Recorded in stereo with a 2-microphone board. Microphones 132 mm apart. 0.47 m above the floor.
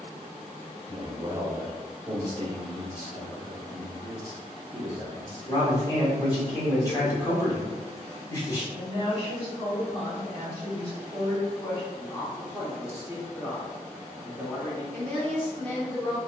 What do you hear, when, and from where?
0.9 s a man speaking: 35° right (ahead or behind), 1.0 m; by 5.4 s 65° left (ahead or behind), 2 m
5.5 s a man speaking: 25° left (ahead or behind), 1.2 m
8.7 s a woman speaking: 45° left (ahead or behind), 1.5 m
12.0 s a man speaking: 20° left (ahead or behind), 0.8 m
14.9 s a woman speaking: 10° left (ahead or behind), 0.8 m